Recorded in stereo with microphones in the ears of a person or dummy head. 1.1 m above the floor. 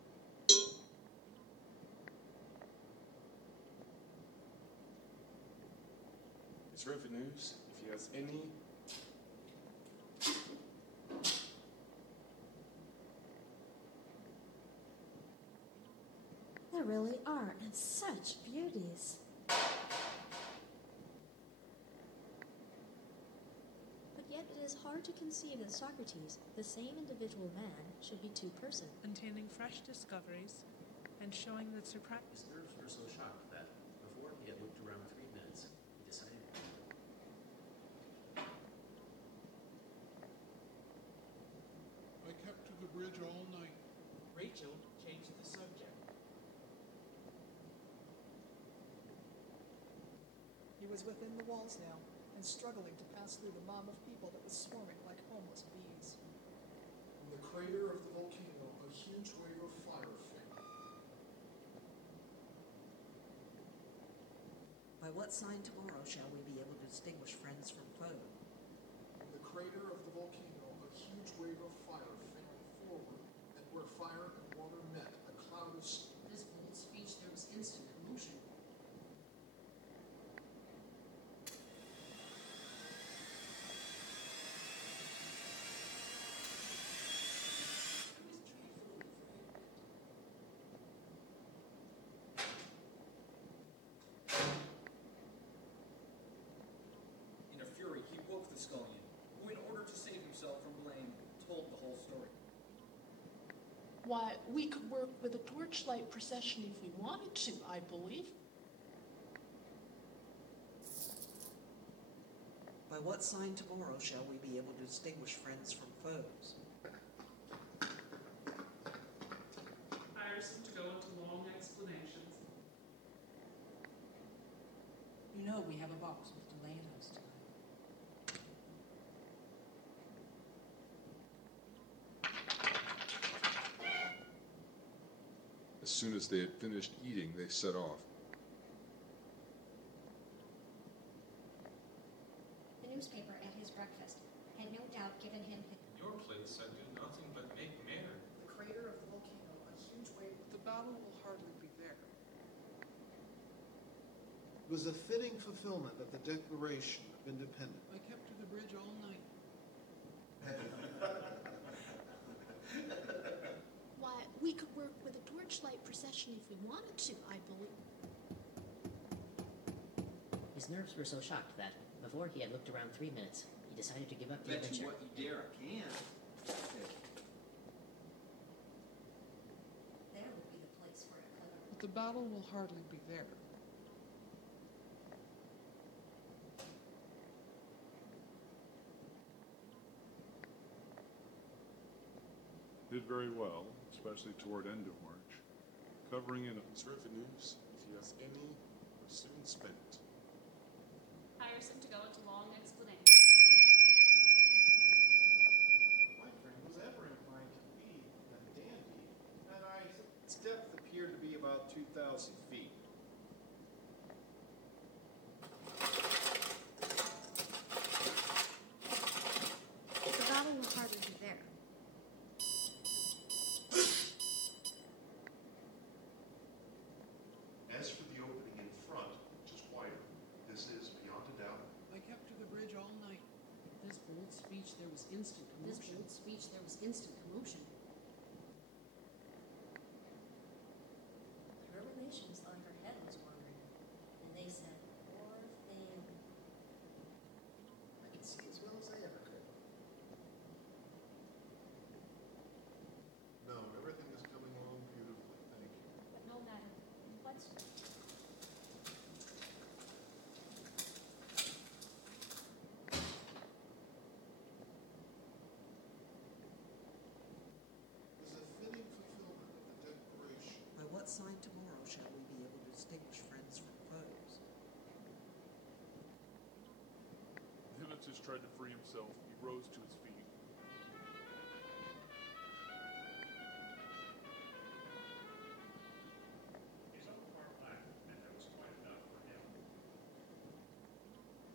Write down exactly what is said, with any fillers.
It's River News. If you have any There really are, and such beauties. But yet it is hard to conceive that Socrates, the same individual man, should be two-person. Containing fresh discoveries and showing that Socrates... His nerves were so shocked that before he had looked around three minutes, he decided to... I kept to the bridge all night. Rachel changed the subject. He was within the walls now, and struggling to pass through the mob of people that was swarming like homeless bees. In the crater of the volcano, a huge wave of fire fell. By what sign tomorrow shall we be able to distinguish friends from foe? In the crater of the volcano, a huge wave of fire fell forward, and where fire and water met, a cloud of steam. This bold speech, there was instant commotion. He woke the scullion, who, in order to save himself from blame, told the whole story. Why, we could work with a torchlight procession if we wanted to, I believe. By what sign tomorrow shall we be able to distinguish friends from foes? Tiresome to go into long explanations. You know we have a box with tomatoes tonight. As soon as they had finished eating, they set off. The newspaper at his breakfast had no doubt given him his... Your place said do nothing but make merry. The crater of the volcano, a huge wave. The battle will hardly be there. It was a fitting fulfillment of the Declaration of Independence. I kept to the bridge all night. Why, we could work with a torchlight procession if we wanted to, I believe. His nerves were so shocked that, before he had looked around three minutes, he decided to give up the adventure. Bet you what you dare, I can. There would be the place for it. But the battle will hardly be there. Did very well, especially toward end of March, covering in River News. If you have any, are soon spent. Tiresome to go into long explanations. My friend was ever inclined to be a dandy, and I, its depth appeared to be about two thousand feet. The battle will hardly be there. As for the opening in front, which is wider, this is, beyond a doubt... I kept to the bridge all night. This bold speech, there was instant commotion. This bold speech, there was instant commotion. Her relations thought her head was wandering, and they said, poor thing. I can see as well as I ever could. No, everything is coming along beautifully, thank you. But no matter. What's... What sign tomorrow shall we be able to distinguish friends from foes? Nemesis tried to free himself. He rose to his feet. His own part lacked, and there was quite enough for him.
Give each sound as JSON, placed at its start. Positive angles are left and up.
{"t": 0.5, "sound": "a cowbell", "side_deg": 0, "distance_m": 0.9}
{"t": 6.7, "sound": "a man speaking", "side_deg": 5, "distance_m": 2.0}
{"t": 8.9, "sound": "tape being pulled", "side_deg": -50, "distance_m": 5.5}
{"t": 10.5, "sound": "dishes clattering", "side_deg": -65, "distance_m": 8.0}
{"t": 16.7, "sound": "a woman speaking", "side_deg": 5, "distance_m": 1.1}
{"t": 19.5, "sound": "a clap", "side_deg": 0, "distance_m": 1.4}
{"t": 24.2, "sound": "a woman speaking", "side_deg": 25, "distance_m": 0.7}
{"t": 29.0, "sound": "a woman speaking", "side_deg": 60, "distance_m": 0.5}
{"t": 32.3, "sound": "a man speaking", "side_deg": 40, "distance_m": 3.5}
{"t": 36.5, "sound": "a drawer", "side_deg": -60, "distance_m": 3.5}
{"t": 42.2, "sound": "a man speaking", "side_deg": -35, "distance_m": 1.7}
{"t": 44.3, "sound": "a woman speaking", "side_deg": 15, "distance_m": 2.5}
{"t": 50.8, "sound": "a woman speaking", "side_deg": -40, "distance_m": 0.9}
{"t": 57.2, "sound": "a woman speaking", "side_deg": -75, "distance_m": 7.0}
{"t": 60.5, "sound": "a squeak", "side_deg": -35, "distance_m": 3.0}
{"t": 65.0, "sound": "a woman speaking", "side_deg": 55, "distance_m": 1.1}
{"t": 69.2, "sound": "a woman speaking", "side_deg": 10, "distance_m": 5.5}
{"t": 76.2, "sound": "a woman speaking", "side_deg": -50, "distance_m": 8.0}
{"t": 81.5, "sound": "a blender", "side_deg": -10, "distance_m": 8.0}
{"t": 88.1, "sound": "a woman speaking", "side_deg": -65, "distance_m": 4.5}
{"t": 92.4, "sound": "a door slam", "side_deg": -10, "distance_m": 3.5}
{"t": 97.5, "sound": "a man speaking", "side_deg": 45, "distance_m": 3.5}
{"t": 104.0, "sound": "a woman speaking", "side_deg": 10, "distance_m": 1.5}
{"t": 110.8, "sound": "a dropped coin", "side_deg": -60, "distance_m": 1.0}
{"t": 112.9, "sound": "a woman speaking", "side_deg": -65, "distance_m": 1.5}
{"t": 116.8, "sound": "running footsteps", "side_deg": -35, "distance_m": 3.5}
{"t": 120.2, "sound": "a woman speaking", "side_deg": -80, "distance_m": 6.0}
{"t": 125.3, "sound": "a woman speaking", "side_deg": 35, "distance_m": 2.5}
{"t": 128.3, "sound": "snoring", "side_deg": -65, "distance_m": 1.0}
{"t": 132.2, "sound": "a rattle", "side_deg": 5, "distance_m": 1.2}
{"t": 133.8, "sound": "a cat meowing", "side_deg": -20, "distance_m": 1.5}
{"t": 135.8, "sound": "a man speaking", "side_deg": -5, "distance_m": 0.6}
{"t": 142.8, "sound": "a woman speaking", "side_deg": -45, "distance_m": 3.0}
{"t": 145.8, "sound": "a man speaking", "side_deg": -65, "distance_m": 5.0}
{"t": 148.3, "sound": "a woman speaking", "side_deg": -45, "distance_m": 8.0}
{"t": 150.4, "sound": "a woman speaking", "side_deg": -60, "distance_m": 1.7}
{"t": 154.7, "sound": "a man speaking", "side_deg": 20, "distance_m": 1.3}
{"t": 157.9, "sound": "a man speaking", "side_deg": -30, "distance_m": 0.8}
{"t": 160.4, "sound": "laughter", "side_deg": -20, "distance_m": 7.0}
{"t": 164.0, "sound": "a woman speaking", "side_deg": -45, "distance_m": 1.0}
{"t": 167.8, "sound": "tapping", "side_deg": -65, "distance_m": 1.9}
{"t": 170.6, "sound": "a man speaking", "side_deg": 25, "distance_m": 0.7}
{"t": 174.3, "sound": "a man speaking", "side_deg": -10, "distance_m": 6.0}
{"t": 175.9, "sound": "footsteps", "side_deg": 0, "distance_m": 3.5}
{"t": 180.1, "sound": "a woman speaking", "side_deg": -50, "distance_m": 7.5}
{"t": 181.7, "sound": "a woman speaking", "side_deg": 35, "distance_m": 0.5}
{"t": 186.6, "sound": "a gunshot", "side_deg": 20, "distance_m": 6.5}
{"t": 192.9, "sound": "a man speaking", "side_deg": 5, "distance_m": 0.6}
{"t": 196.7, "sound": "a man speaking", "side_deg": -20, "distance_m": 1.0}
{"t": 201.4, "sound": "a woman speaking", "side_deg": -65, "distance_m": 2.0}
{"t": 203.1, "sound": "a bell", "side_deg": -75, "distance_m": 0.8}
{"t": 206.2, "sound": "a man speaking", "side_deg": -20, "distance_m": 4.5}
{"t": 210.2, "sound": "a man speaking", "side_deg": -80, "distance_m": 3.0}
{"t": 215.4, "sound": "a drawer", "side_deg": -10, "distance_m": 1.3}
{"t": 220.1, "sound": "a woman speaking", "side_deg": -75, "distance_m": 1.0}
{"t": 222.4, "sound": "an alarm clock", "side_deg": -55, "distance_m": 1.8}
{"t": 223.7, "sound": "a sneeze", "side_deg": -60, "distance_m": 1.5}
{"t": 227.7, "sound": "a man speaking", "side_deg": -40, "distance_m": 7.5}
{"t": 231.9, "sound": "a man speaking", "side_deg": -45, "distance_m": 1.5}
{"t": 233.7, "sound": "a woman speaking", "side_deg": 30, "distance_m": 0.7}
{"t": 235.5, "sound": "a woman speaking", "side_deg": -70, "distance_m": 0.9}
{"t": 241.6, "sound": "a woman speaking", "side_deg": 15, "distance_m": 4.5}
{"t": 248.0, "sound": "a man speaking", "side_deg": 20, "distance_m": 4.0}
{"t": 253.4, "sound": "a man speaking", "side_deg": -75, "distance_m": 2.0}
{"t": 256.1, "sound": "a woman speaking", "side_deg": 30, "distance_m": 5.5}
{"t": 257.6, "sound": "frying", "side_deg": -25, "distance_m": 4.0}
{"t": 262.9, "sound": "a thud", "side_deg": 30, "distance_m": 3.0}
{"t": 268.1, "sound": "a man speaking", "side_deg": -70, "distance_m": 3.0}
{"t": 270.8, "sound": "a woman speaking", "side_deg": 70, "distance_m": 1.4}
{"t": 277.7, "sound": "a man speaking", "side_deg": -20, "distance_m": 0.6}
{"t": 280.6, "sound": "a trumpet", "side_deg": 30, "distance_m": 2.0}
{"t": 286.9, "sound": "a man speaking", "side_deg": -70, "distance_m": 7.5}